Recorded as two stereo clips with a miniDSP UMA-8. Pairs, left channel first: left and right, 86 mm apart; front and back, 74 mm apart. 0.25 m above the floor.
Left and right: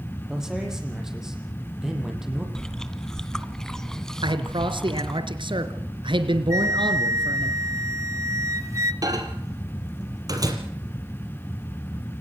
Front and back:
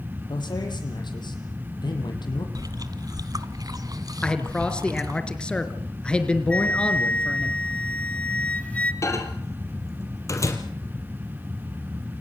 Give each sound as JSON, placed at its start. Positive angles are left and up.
{"t": 0.3, "sound": "a man speaking", "azimuth_deg": -5, "distance_m": 8.0}
{"t": 2.5, "sound": "chewing", "azimuth_deg": 170, "distance_m": 1.7}
{"t": 4.2, "sound": "a man speaking", "azimuth_deg": -75, "distance_m": 3.0}
{"t": 6.5, "sound": "a flute", "azimuth_deg": -60, "distance_m": 1.5}
{"t": 9.0, "sound": "a microwave", "azimuth_deg": -45, "distance_m": 5.0}